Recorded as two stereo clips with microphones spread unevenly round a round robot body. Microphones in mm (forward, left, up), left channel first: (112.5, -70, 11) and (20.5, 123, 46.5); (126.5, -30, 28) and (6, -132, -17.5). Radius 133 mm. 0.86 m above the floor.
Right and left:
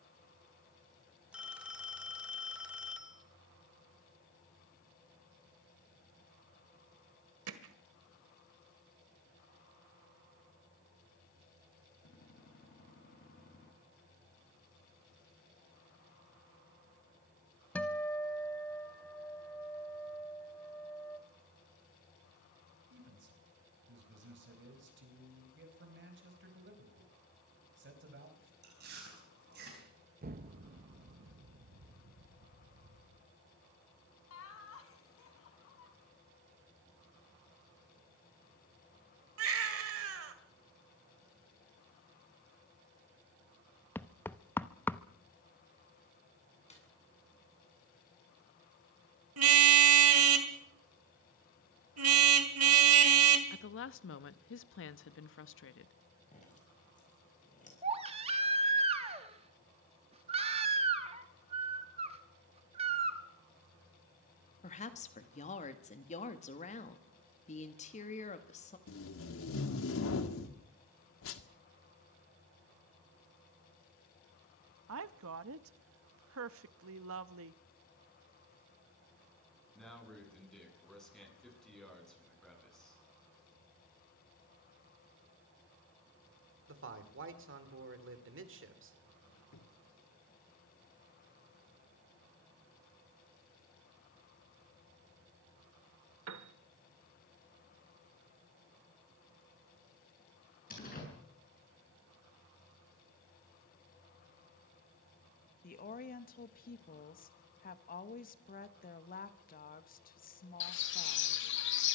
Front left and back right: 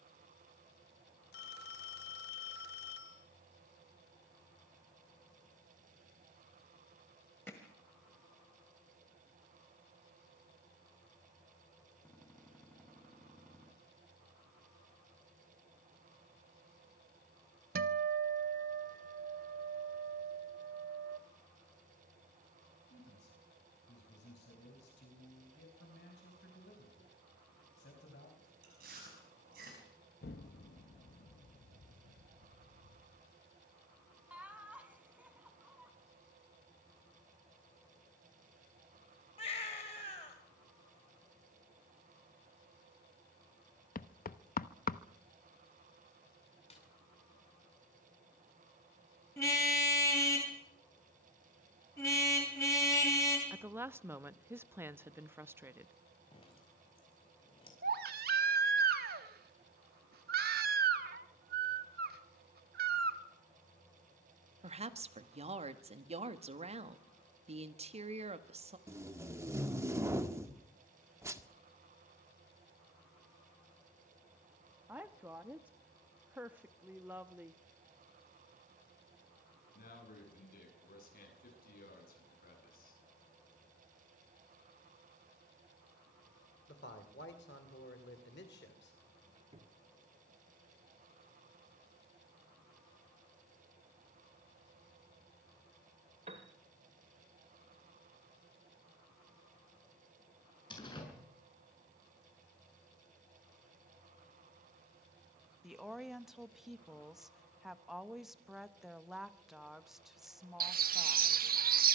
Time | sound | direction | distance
1.3 | a phone ringing | 30° left | 1.9 m
7.5 | hammering | 120° left | 1.6 m
12.1 | a gunshot | 40° right | 7 m
17.8 | a guitar | 155° right | 0.8 m
22.9 | a man speaking | 85° left | 5 m
28.6 | chewing | 170° left | 5.5 m
30.2 | an explosion | 70° left | 1.0 m
34.3 | laughter | 60° right | 7 m
39.4 | a baby crying | 105° left | 2 m
44.0 | knocking | 10° left | 1.0 m
46.7 | a snare drum | 5° right | 8 m
49.4 | a car horn | 120° left | 2 m
53.5 | a woman speaking | 70° right | 0.9 m
56.3 | dripping | 15° right | 6.5 m
57.8 | a baby crying | 175° right | 0.9 m
64.6 | a woman speaking | 115° right | 1.6 m
68.9 | tape being pulled | 70° right | 1.7 m
74.9 | a woman speaking | 145° left | 0.8 m
79.8 | a man speaking | 25° left | 8.5 m
86.7 | a man speaking | 90° left | 3 m
89.3 | a squeak | 85° right | 2 m
96.3 | a piano | 150° left | 1.1 m
100.7 | a door slam | 20° right | 8 m
105.6 | a woman speaking | 65° right | 1.3 m
110.6 | a bird | 110° right | 0.6 m